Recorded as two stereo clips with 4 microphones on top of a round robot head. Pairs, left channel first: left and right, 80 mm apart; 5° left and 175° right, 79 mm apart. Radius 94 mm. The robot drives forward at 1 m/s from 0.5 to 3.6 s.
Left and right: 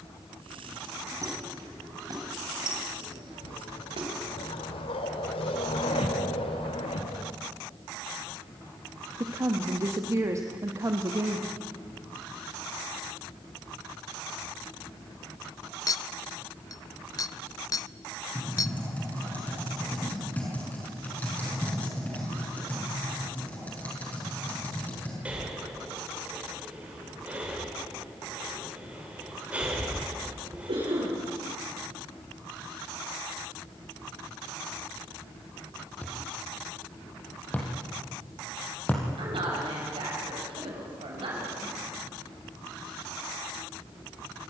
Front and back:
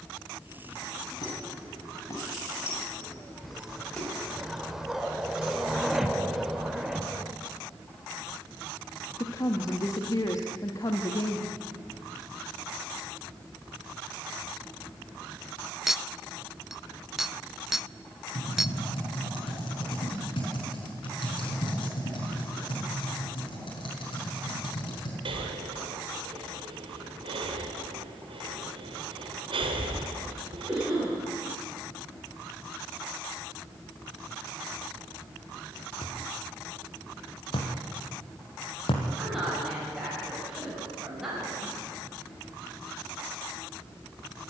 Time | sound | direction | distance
1.2 | a squeak | 40° right | 4 m
3.4 | a whoosh | 95° left | 1.4 m
9.2 | a woman speaking | 40° right | 1.1 m
15.9 | a clink | 105° left | 0.5 m
18.4 | typing on a keyboard | 20° left | 6 m
25.2 | breathing | 165° right | 2 m
30.7 | a cough | 95° right | 9 m
36.0 | a thud | 20° left | 3.5 m
39.2 | a woman speaking | 90° right | 5.5 m